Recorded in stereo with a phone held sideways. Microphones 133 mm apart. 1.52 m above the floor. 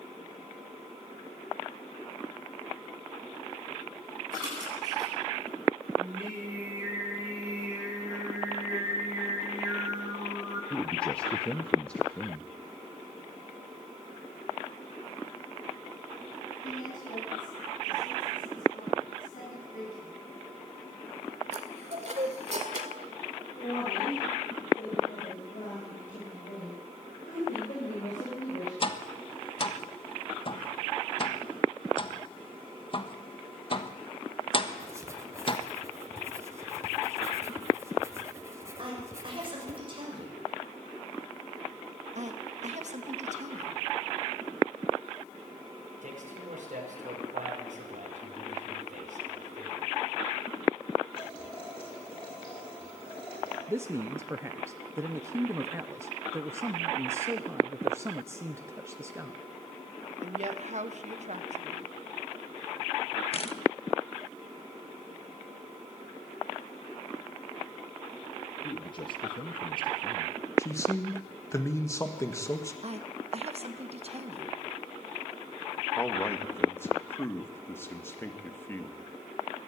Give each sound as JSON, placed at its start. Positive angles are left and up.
{"t": 4.3, "sound": "a splash", "side_deg": -30, "distance_m": 9.5}
{"t": 6.0, "sound": "singing", "side_deg": -20, "distance_m": 10.0}
{"t": 10.7, "sound": "a man speaking", "side_deg": 10, "distance_m": 0.8}
{"t": 16.6, "sound": "a woman speaking", "side_deg": 80, "distance_m": 10.0}
{"t": 21.5, "sound": "a chime", "side_deg": -60, "distance_m": 2.0}
{"t": 23.6, "sound": "a woman speaking", "side_deg": 70, "distance_m": 6.5}
{"t": 28.8, "sound": "tapping", "side_deg": 40, "distance_m": 1.2}
{"t": 34.8, "sound": "writing", "side_deg": -20, "distance_m": 1.9}
{"t": 38.8, "sound": "a woman speaking", "side_deg": -40, "distance_m": 7.5}
{"t": 42.1, "sound": "a woman speaking", "side_deg": -60, "distance_m": 2.0}
{"t": 46.0, "sound": "a man speaking", "side_deg": -70, "distance_m": 5.5}
{"t": 51.1, "sound": "boiling", "side_deg": 45, "distance_m": 6.5}
{"t": 53.7, "sound": "a man speaking", "side_deg": -20, "distance_m": 0.6}
{"t": 60.2, "sound": "a woman speaking", "side_deg": -60, "distance_m": 1.3}
{"t": 63.3, "sound": "a camera shutter", "side_deg": 50, "distance_m": 1.1}
{"t": 68.6, "sound": "a man speaking", "side_deg": 40, "distance_m": 1.0}
{"t": 70.6, "sound": "a man speaking", "side_deg": 20, "distance_m": 1.8}
{"t": 72.8, "sound": "a woman speaking", "side_deg": -50, "distance_m": 1.3}
{"t": 76.0, "sound": "a man speaking", "side_deg": 15, "distance_m": 1.8}